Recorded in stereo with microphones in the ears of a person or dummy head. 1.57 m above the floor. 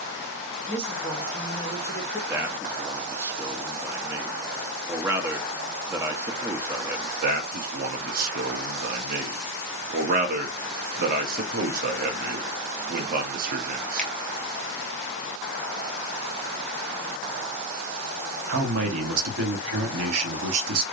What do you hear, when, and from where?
0.7 s a woman speaking: 10° left (ahead or behind), 1.6 m
2.3 s a man speaking: 10° right (ahead or behind), 0.9 m
7.2 s a man speaking: 50° right (ahead or behind), 1.0 m
14.0 s a finger snap: 5° left (ahead or behind), 0.7 m
18.5 s a man speaking: 80° right, 1.4 m